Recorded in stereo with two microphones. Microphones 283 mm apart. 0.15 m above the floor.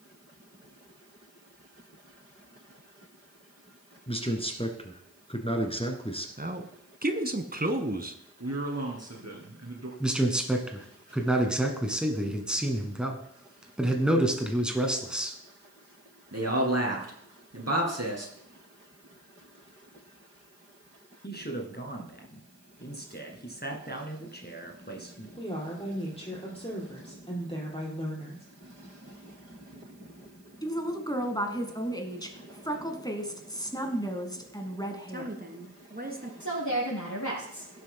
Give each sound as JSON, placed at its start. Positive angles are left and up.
{"t": 4.1, "sound": "a man speaking", "side_deg": 20, "distance_m": 1.8}
{"t": 6.4, "sound": "a man speaking", "side_deg": -30, "distance_m": 1.2}
{"t": 8.4, "sound": "a man speaking", "side_deg": -60, "distance_m": 2.5}
{"t": 10.0, "sound": "a man speaking", "side_deg": -5, "distance_m": 1.7}
{"t": 16.3, "sound": "a man speaking", "side_deg": -55, "distance_m": 3.0}
{"t": 21.2, "sound": "a man speaking", "side_deg": 35, "distance_m": 2.0}
{"t": 25.4, "sound": "a woman speaking", "side_deg": 20, "distance_m": 4.5}
{"t": 30.6, "sound": "a woman speaking", "side_deg": 15, "distance_m": 1.5}
{"t": 35.1, "sound": "a woman speaking", "side_deg": -30, "distance_m": 1.8}
{"t": 36.4, "sound": "a woman speaking", "side_deg": 70, "distance_m": 6.0}